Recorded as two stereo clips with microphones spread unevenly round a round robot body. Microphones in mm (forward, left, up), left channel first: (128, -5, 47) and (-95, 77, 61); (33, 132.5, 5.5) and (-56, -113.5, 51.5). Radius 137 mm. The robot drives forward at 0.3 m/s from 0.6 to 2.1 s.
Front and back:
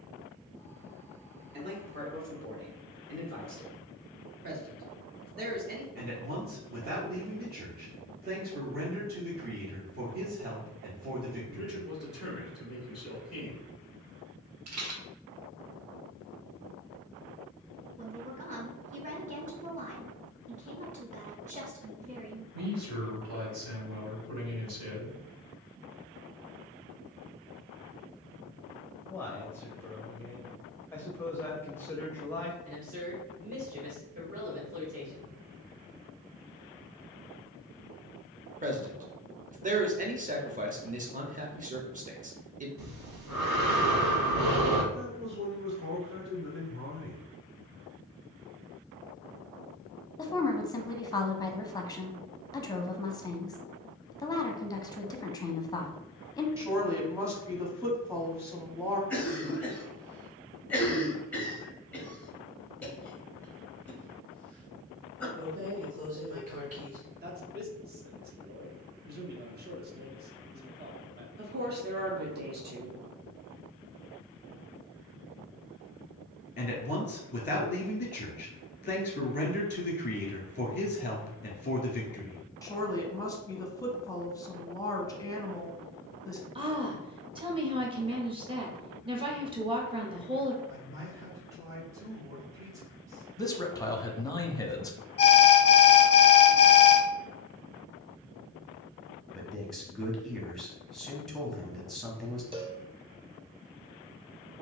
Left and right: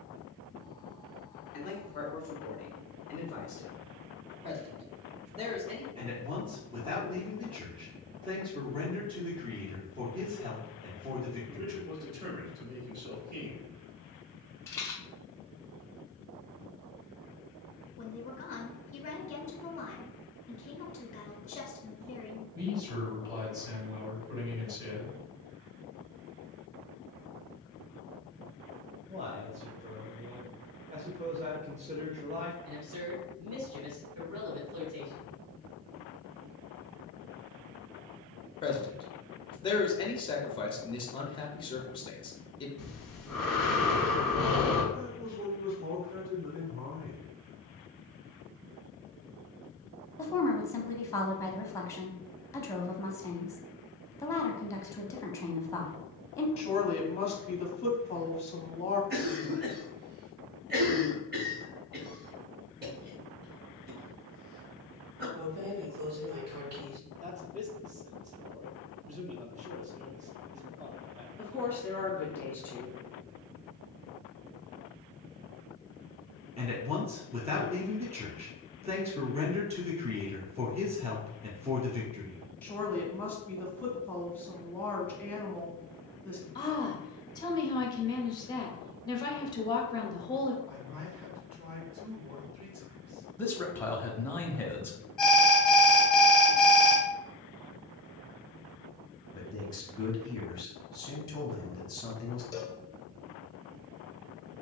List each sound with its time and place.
1.5 s a man speaking: 120° left, 1.5 m; by 3.8 s 125° left, 1.6 m
4.4 s a man speaking: 175° right, 1.1 m
6.0 s a man speaking: 175° left, 1.1 m
11.5 s a man speaking: 110° right, 1.8 m
14.7 s a rattle: 145° left, 1.0 m
18.0 s a woman speaking: 110° left, 0.8 m
22.5 s a man speaking: 170° left, 1.8 m
29.1 s a man speaking: 70° right, 0.7 m
32.6 s a man speaking: 145° right, 1.6 m
38.6 s a man speaking: 120° left, 0.9 m
42.8 s breathing: 160° left, 1.0 m
44.9 s a man speaking: 165° right, 1.7 m
50.2 s a woman speaking: 30° left, 0.7 m
56.6 s a woman speaking: 85° left, 1.1 m
59.1 s a cough: 90° right, 1.3 m
65.4 s keys jangling: 140° right, 1.1 m
67.2 s a man speaking: 170° right, 0.8 m
71.4 s a woman speaking: 135° left, 0.9 m
76.6 s a man speaking: 45° right, 1.2 m
82.6 s a woman speaking: 25° left, 0.9 m
86.5 s a woman speaking: 105° left, 0.9 m
90.7 s a man speaking: 125° right, 1.4 m
93.4 s a man speaking: 25° left, 0.7 m
95.2 s an alarm: 5° left, 0.6 m
99.3 s a man speaking: 60° left, 0.8 m
102.5 s a cowbell: 110° left, 0.6 m